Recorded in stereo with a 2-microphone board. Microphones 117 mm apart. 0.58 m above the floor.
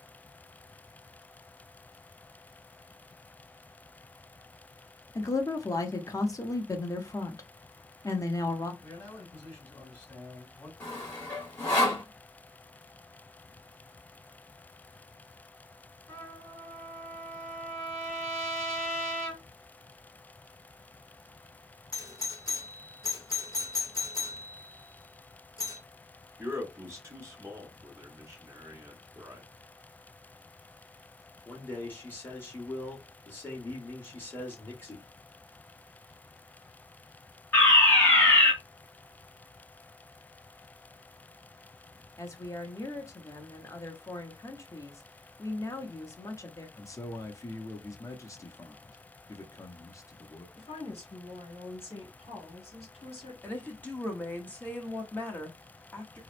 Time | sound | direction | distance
5.2 | a woman speaking | 30° left (ahead or behind) | 0.6 m
8.8 | a man speaking | 20° left (ahead or behind) | 1.7 m
10.8 | sawing | 20° left (ahead or behind) | 1.5 m
16.1 | a trumpet | 20° left (ahead or behind) | 1.8 m
21.9 | a doorbell | 30° left (ahead or behind) | 1.2 m
26.4 | a man speaking | 25° right (ahead or behind) | 1.2 m
31.4 | a man speaking | 20° left (ahead or behind) | 1.4 m
37.5 | a fire alarm | 15° left (ahead or behind) | 1.8 m
42.2 | a woman speaking | 25° left (ahead or behind) | 0.7 m
46.8 | a man speaking | 25° left (ahead or behind) | 0.6 m
50.6 | a woman speaking | 55° left (ahead or behind) | 1.7 m
53.4 | a woman speaking | 15° left (ahead or behind) | 0.7 m